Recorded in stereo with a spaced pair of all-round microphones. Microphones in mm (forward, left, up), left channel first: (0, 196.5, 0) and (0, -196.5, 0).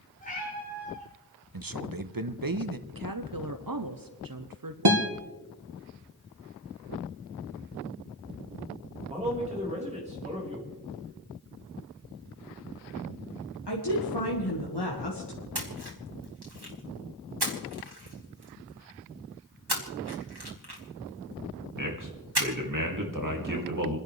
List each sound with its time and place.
0.2 s a cat meowing: 20° left (ahead or behind), 9 m
1.5 s a man speaking: 60° right (ahead or behind), 0.8 m
2.9 s a woman speaking: 60° right (ahead or behind), 0.8 m
4.8 s a guitar: 70° right (ahead or behind), 1.4 m
9.1 s a man speaking: 15° right (ahead or behind), 4.5 m
13.7 s a woman speaking: 80° left, 1.8 m
15.6 s a splash: 80° right, 2.5 m
21.8 s a man speaking: 50° right (ahead or behind), 2.5 m